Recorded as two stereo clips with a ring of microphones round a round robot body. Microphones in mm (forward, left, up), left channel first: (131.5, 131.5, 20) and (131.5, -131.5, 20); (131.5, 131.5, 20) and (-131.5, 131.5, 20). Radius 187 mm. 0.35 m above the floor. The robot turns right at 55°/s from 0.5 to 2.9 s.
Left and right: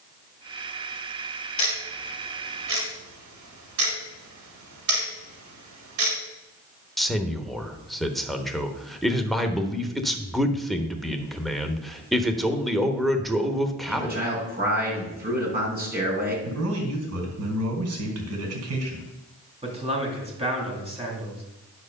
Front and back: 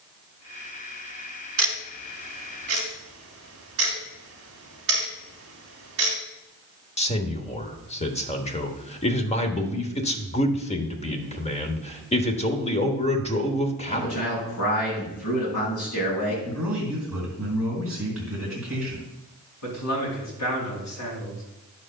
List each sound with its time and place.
1.6 s ticking: 165° left, 1.7 m; by 6.2 s 120° right, 1.7 m
7.0 s a man speaking: straight ahead, 1.1 m
13.8 s a man speaking: 40° right, 4.5 m
16.4 s a man speaking: 90° right, 3 m
19.6 s a man speaking: 25° right, 3.5 m